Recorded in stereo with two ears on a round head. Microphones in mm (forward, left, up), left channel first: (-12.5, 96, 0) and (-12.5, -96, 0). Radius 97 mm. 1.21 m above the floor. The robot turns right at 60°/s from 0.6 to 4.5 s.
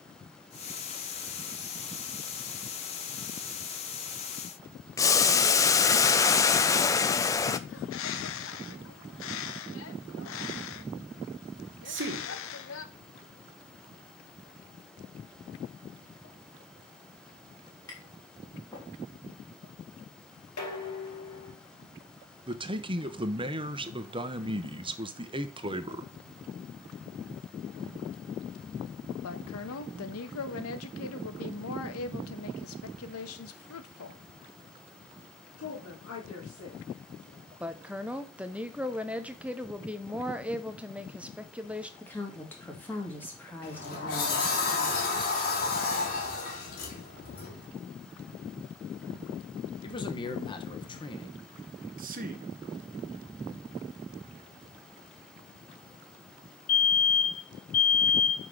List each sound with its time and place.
5.0 s boiling: 15° left (ahead or behind), 0.5 m
7.7 s a bird: 60° left (ahead or behind), 0.8 m
11.8 s a man speaking: 60° right (ahead or behind), 1.5 m
17.9 s tapping: 15° left (ahead or behind), 2.5 m
20.6 s dishes clattering: 85° left, 4 m
22.5 s a man speaking: 25° right (ahead or behind), 0.8 m
29.2 s a woman speaking: 80° left, 1.1 m
35.6 s a woman speaking: 80° left, 3.5 m
37.6 s a woman speaking: 5° right (ahead or behind), 0.7 m
42.0 s a woman speaking: 10° left (ahead or behind), 2 m
43.6 s a sliding door: 45° left (ahead or behind), 2.5 m
49.8 s a man speaking: 25° left (ahead or behind), 1.1 m
52.0 s a man speaking: 40° right (ahead or behind), 1.1 m
56.7 s a fire alarm: 40° left (ahead or behind), 3.5 m